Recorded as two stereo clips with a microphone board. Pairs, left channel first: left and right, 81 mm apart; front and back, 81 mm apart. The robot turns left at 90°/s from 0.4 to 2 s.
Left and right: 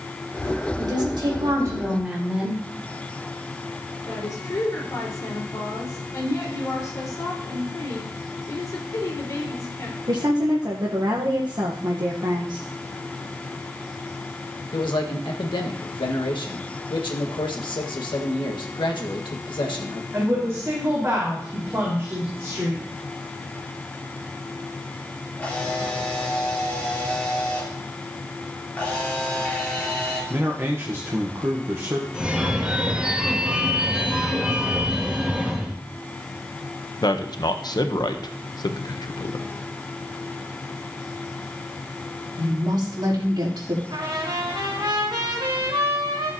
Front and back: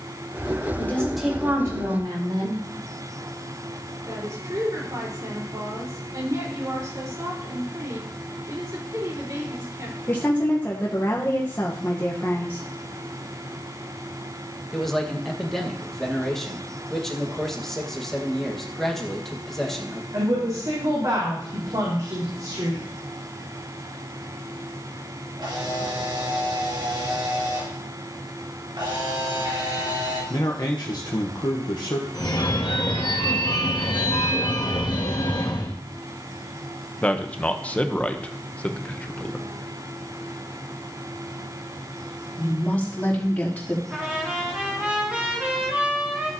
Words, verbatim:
It doesn't take long to grow a man, then. That is true, replied Santa Claus, and yet you are so soft and pretty. It is a pity the babies can't. Your sentiments are liberality itself, my dear friend. It was like an epidemic of veneration, which in the course of six or seven years gradually took possession of. And with a single bound, he plunged into the street. Men are anxious to improve their circle. That is not said right, said the caterpillar. You must let him get to the...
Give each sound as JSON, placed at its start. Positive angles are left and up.
{"t": 0.8, "sound": "a woman speaking", "azimuth_deg": -55, "distance_m": 4.0}
{"t": 4.1, "sound": "a woman speaking", "azimuth_deg": 135, "distance_m": 4.5}
{"t": 10.1, "sound": "a woman speaking", "azimuth_deg": -60, "distance_m": 1.3}
{"t": 14.7, "sound": "a man speaking", "azimuth_deg": 85, "distance_m": 1.8}
{"t": 20.1, "sound": "a woman speaking", "azimuth_deg": -150, "distance_m": 5.0}
{"t": 25.4, "sound": "a camera shutter", "azimuth_deg": 160, "distance_m": 4.5}
{"t": 30.3, "sound": "a man speaking", "azimuth_deg": -30, "distance_m": 1.1}
{"t": 32.1, "sound": "a phone ringing", "azimuth_deg": -10, "distance_m": 1.5}
{"t": 37.0, "sound": "a man speaking", "azimuth_deg": 70, "distance_m": 1.0}
{"t": 42.4, "sound": "a woman speaking", "azimuth_deg": -70, "distance_m": 3.5}
{"t": 43.9, "sound": "a trumpet", "azimuth_deg": -105, "distance_m": 2.5}